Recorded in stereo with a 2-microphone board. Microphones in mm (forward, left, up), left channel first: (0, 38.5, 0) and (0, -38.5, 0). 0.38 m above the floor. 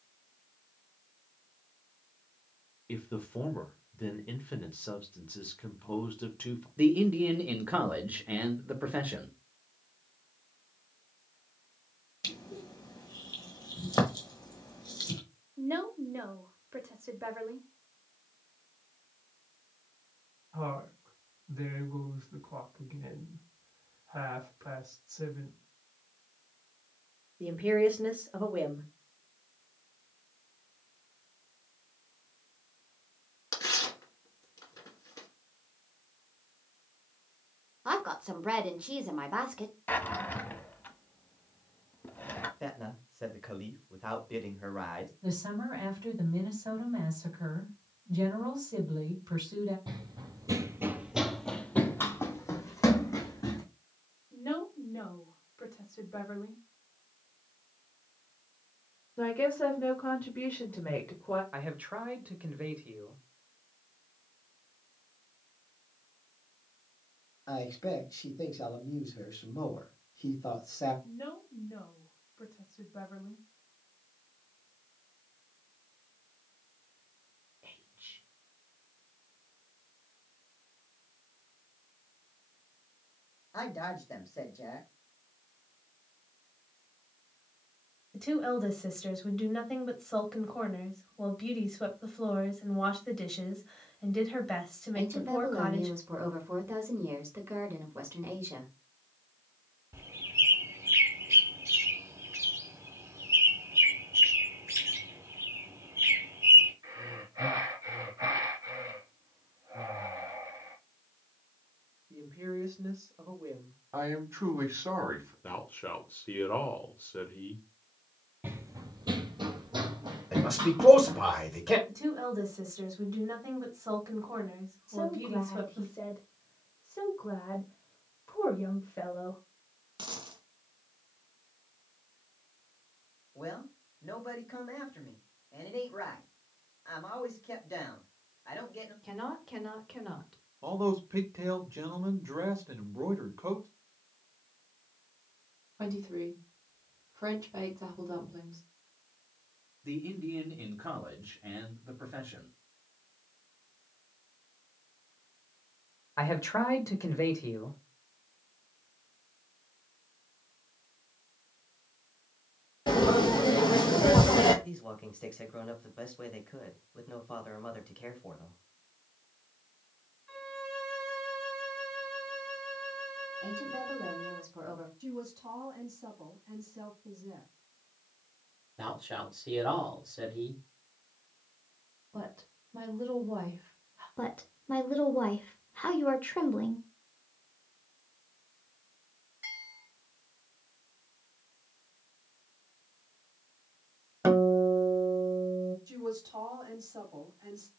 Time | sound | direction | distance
2.9 | a man speaking | 20° left (ahead or behind) | 0.8 m
6.8 | a man speaking | 20° right (ahead or behind) | 0.8 m
12.2 | crushing | 55° left (ahead or behind) | 1.1 m
15.6 | a woman speaking | 35° right (ahead or behind) | 1.1 m
20.5 | a woman speaking | 55° right (ahead or behind) | 2.5 m
27.4 | a woman speaking | 20° right (ahead or behind) | 1.1 m
33.5 | tearing paper | 50° left (ahead or behind) | 1.6 m
37.9 | a woman speaking | 15° right (ahead or behind) | 0.8 m
39.9 | a drawer | 25° left (ahead or behind) | 0.5 m
42.6 | a man speaking | 5° right (ahead or behind) | 1.3 m
45.2 | a woman speaking | 60° right (ahead or behind) | 2.5 m
49.9 | running footsteps | 70° right (ahead or behind) | 0.9 m
54.3 | a woman speaking | 50° left (ahead or behind) | 1.9 m
59.2 | a woman speaking | 25° left (ahead or behind) | 1.0 m
61.5 | a man speaking | 20° right (ahead or behind) | 1.2 m
67.5 | a man speaking | 50° left (ahead or behind) | 1.9 m
71.0 | a woman speaking | 50° left (ahead or behind) | 2 m
77.6 | whispering | 25° right (ahead or behind) | 1.4 m
83.5 | a woman speaking | 45° left (ahead or behind) | 1.3 m
88.1 | a woman speaking | 5° left (ahead or behind) | 2.0 m
95.0 | a woman speaking | 35° right (ahead or behind) | 1.6 m
99.9 | a bird | 40° right (ahead or behind) | 0.9 m
106.8 | breathing | 60° right (ahead or behind) | 2 m
112.1 | a woman speaking | 45° right (ahead or behind) | 1.1 m
113.9 | a man speaking | 35° right (ahead or behind) | 2 m
115.4 | a man speaking | 25° left (ahead or behind) | 0.8 m
118.4 | running footsteps | 25° right (ahead or behind) | 0.7 m
120.3 | a man speaking | centre (ahead or behind) | 2.0 m
121.9 | a woman speaking | 50° right (ahead or behind) | 2.5 m
124.9 | a woman speaking | 35° left (ahead or behind) | 1.2 m
130.0 | a dropped coin | 85° right | 1.0 m
133.3 | a man speaking | 40° left (ahead or behind) | 1.9 m
139.0 | a woman speaking | centre (ahead or behind) | 1.4 m
140.6 | a man speaking | 40° right (ahead or behind) | 1.0 m
145.8 | a woman speaking | 40° right (ahead or behind) | 2.5 m
149.8 | a man speaking | 35° right (ahead or behind) | 2 m
156.2 | a man speaking | 40° left (ahead or behind) | 1.1 m
162.9 | frying | 75° left (ahead or behind) | 1.2 m
164.6 | a man speaking | 15° left (ahead or behind) | 1.3 m
170.3 | a violin | 10° left (ahead or behind) | 1.2 m
173.4 | a woman speaking | 30° right (ahead or behind) | 2.5 m
175.0 | a woman speaking | 55° right (ahead or behind) | 2.5 m
178.8 | a man speaking | 10° right (ahead or behind) | 1.8 m
182.1 | a woman speaking | 35° right (ahead or behind) | 1.7 m
184.2 | a woman speaking | 20° left (ahead or behind) | 0.9 m
189.4 | a bell | 25° right (ahead or behind) | 2.5 m
194.2 | a guitar | 35° right (ahead or behind) | 1.0 m
195.9 | a woman speaking | 60° right (ahead or behind) | 2.5 m